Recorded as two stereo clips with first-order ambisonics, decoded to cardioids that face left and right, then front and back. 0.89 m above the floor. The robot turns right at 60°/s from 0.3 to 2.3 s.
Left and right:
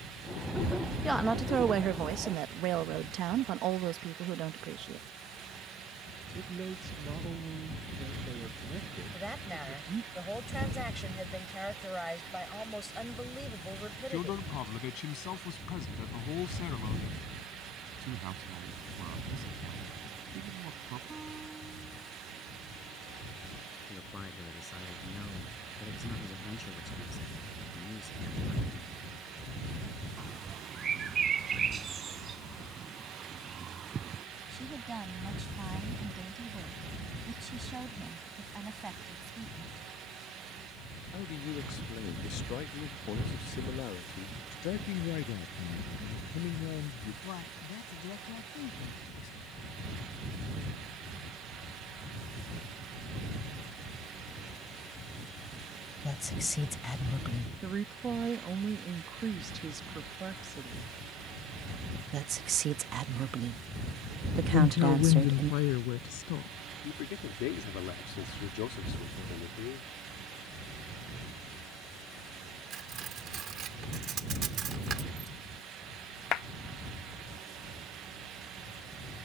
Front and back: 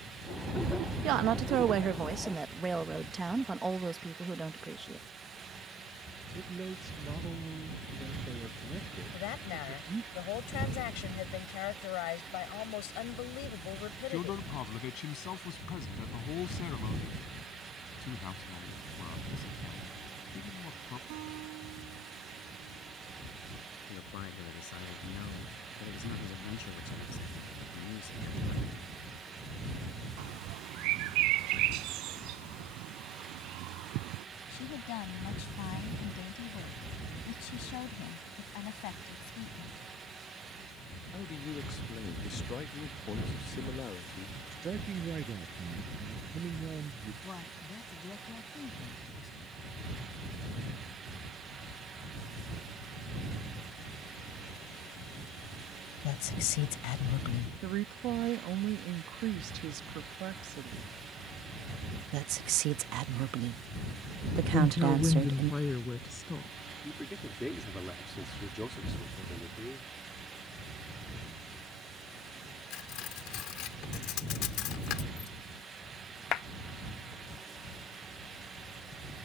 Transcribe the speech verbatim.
You ought not to throw away her voice in that railroad town upon all those people who don't appreciate it. It notes not only that they are connected. For that matter, the whole transaction had been characterized by almost unbelievable rapidity. Fyodor Pavlovich himself was present at the whole ceremony. Two housemen were unprecedented. Even more purpose. He replied with a decided no, that it was not his adventure which had upset him, but the news he had heard. She had done much fine and dainty work, which she showed him with unaffected sweetness. How do you explain the striking points of similarity? Striking right out, man. Coming round with... Why, that's exactly what I'm thinking. That succeeds admirably. The reply only increased his perplexity. That succeeds admirably. The Count had answered, and inquire where to stop. You forget that days have elapsed since Sir Joseph's fulfillment.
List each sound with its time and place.
1.0 s a woman speaking: 175° right; by 5.0 s 100° right
6.3 s a man speaking: 120° right
9.1 s a woman speaking: straight ahead
14.1 s a man speaking: 45° left
17.9 s a man speaking: 60° right
21.1 s a guitar: 165° right
23.9 s a man speaking: 10° left
30.2 s a bird: 155° right
34.5 s a woman speaking: 15° right
41.1 s a man speaking: 55° left
44.5 s a man speaking: 115° left
47.2 s a man speaking: 70° left
56.0 s a woman speaking: 10° left
57.6 s a woman speaking: 150° right
62.1 s a woman speaking: 145° right
64.5 s a woman speaking: 75° left
66.8 s a man speaking: 85° left
72.7 s cutlery clinking: 35° right
76.3 s a clap: 45° left